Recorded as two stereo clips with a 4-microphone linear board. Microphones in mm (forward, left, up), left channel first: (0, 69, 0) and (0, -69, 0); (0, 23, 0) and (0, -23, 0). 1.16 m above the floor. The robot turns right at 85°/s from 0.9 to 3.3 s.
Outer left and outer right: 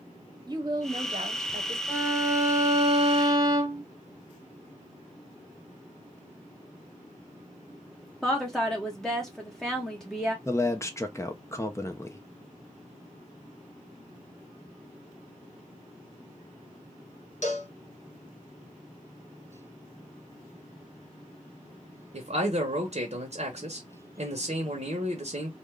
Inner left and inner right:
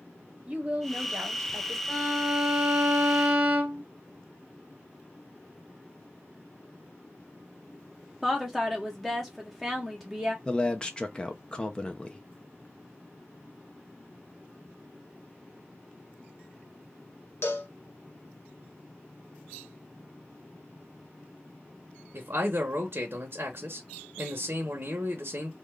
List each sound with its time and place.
0.5 s a woman speaking: 150° right, 0.9 m; by 1.8 s 75° right, 0.9 m
1.9 s a violin: 165° right, 1.1 m; by 3.8 s 45° right, 1.1 m
8.2 s a woman speaking: 5° left (ahead or behind), 0.6 m
10.4 s a man speaking: 20° left (ahead or behind), 0.6 m
17.4 s a cowbell: 60° left (ahead or behind), 0.8 m
22.1 s a man speaking: 50° right (ahead or behind), 1.0 m